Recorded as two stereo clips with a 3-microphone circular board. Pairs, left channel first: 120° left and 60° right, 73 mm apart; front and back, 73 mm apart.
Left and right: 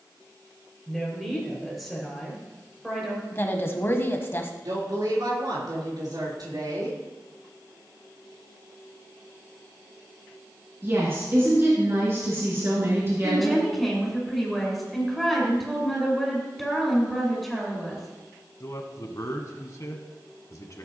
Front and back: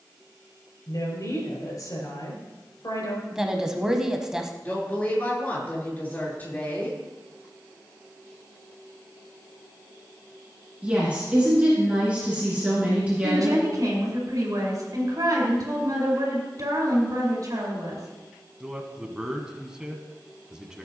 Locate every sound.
0.9 s a woman speaking: 30° left, 4.5 m
3.3 s a woman speaking: 105° left, 1.1 m
4.7 s a woman speaking: 65° right, 3.5 m
10.8 s a woman speaking: 110° right, 2.5 m
13.2 s a woman speaking: 150° right, 4 m
18.6 s a man speaking: 105° left, 1.4 m